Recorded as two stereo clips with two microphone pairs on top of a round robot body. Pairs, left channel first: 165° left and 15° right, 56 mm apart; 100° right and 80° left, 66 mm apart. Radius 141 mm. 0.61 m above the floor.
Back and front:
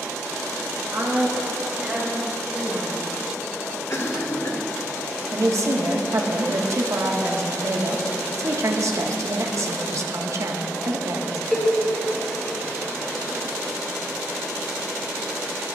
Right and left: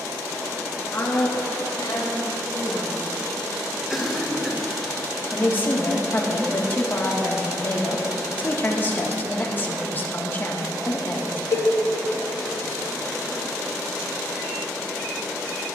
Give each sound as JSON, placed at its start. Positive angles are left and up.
{"t": 0.9, "sound": "a woman speaking", "azimuth_deg": -40, "distance_m": 1.3}
{"t": 3.9, "sound": "a cough", "azimuth_deg": 165, "distance_m": 3.0}
{"t": 5.3, "sound": "a woman speaking", "azimuth_deg": -40, "distance_m": 1.3}
{"t": 11.5, "sound": "a cowbell", "azimuth_deg": -115, "distance_m": 1.5}